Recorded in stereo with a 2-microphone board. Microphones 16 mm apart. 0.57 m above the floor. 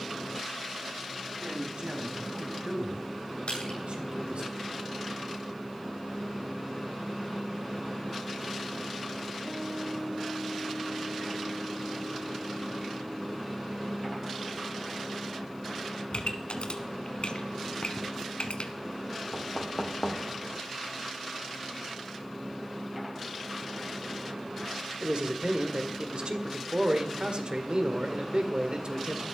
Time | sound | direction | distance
1.4 | a man speaking | 60° right (ahead or behind) | 4 m
3.5 | crushing | 70° left (ahead or behind) | 8 m
9.4 | a guitar | 40° right (ahead or behind) | 6 m
16.1 | a pop | 75° left (ahead or behind) | 1.3 m
19.3 | knocking | 55° left (ahead or behind) | 1.4 m
25.0 | a man speaking | 60° right (ahead or behind) | 1.8 m